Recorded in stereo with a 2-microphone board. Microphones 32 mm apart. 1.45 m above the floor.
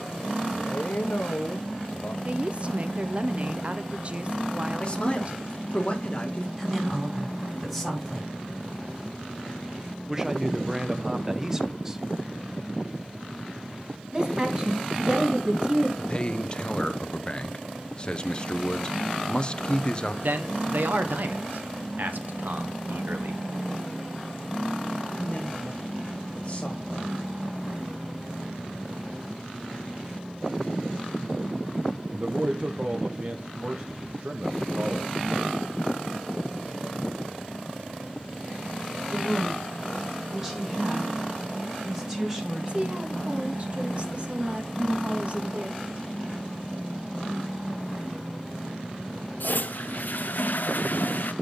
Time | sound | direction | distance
0.6 | a man speaking | 75° left (ahead or behind) | 0.9 m
2.2 | a woman speaking | 40° right (ahead or behind) | 0.7 m
4.8 | a man speaking | 35° left (ahead or behind) | 1.5 m
6.6 | a woman speaking | centre (ahead or behind) | 5 m
10.1 | a man speaking | 10° right (ahead or behind) | 0.8 m
14.1 | a woman speaking | 30° right (ahead or behind) | 2 m
16.0 | a man speaking | 25° left (ahead or behind) | 0.7 m
20.2 | a man speaking | 70° right (ahead or behind) | 1.0 m
25.1 | a woman speaking | 40° left (ahead or behind) | 1.8 m
32.1 | a man speaking | 45° right (ahead or behind) | 0.8 m
39.1 | a woman speaking | 15° right (ahead or behind) | 3.5 m
42.7 | a woman speaking | 35° right (ahead or behind) | 2 m
49.4 | a toilet flushing | 60° left (ahead or behind) | 0.5 m